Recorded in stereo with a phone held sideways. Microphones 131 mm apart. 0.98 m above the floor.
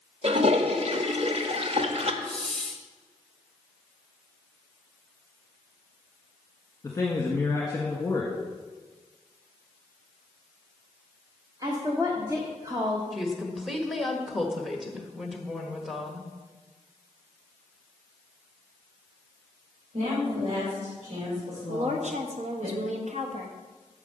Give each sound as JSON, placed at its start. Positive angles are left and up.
{"t": 0.2, "sound": "a toilet flushing", "side_deg": -50, "distance_m": 0.9}
{"t": 2.2, "sound": "a hiss", "side_deg": 5, "distance_m": 1.1}
{"t": 6.8, "sound": "a man speaking", "side_deg": 20, "distance_m": 1.2}
{"t": 11.6, "sound": "a woman speaking", "side_deg": -25, "distance_m": 1.1}
{"t": 13.1, "sound": "a woman speaking", "side_deg": 0, "distance_m": 1.5}
{"t": 19.9, "sound": "a woman speaking", "side_deg": -65, "distance_m": 3.5}
{"t": 21.7, "sound": "a woman speaking", "side_deg": -60, "distance_m": 1.2}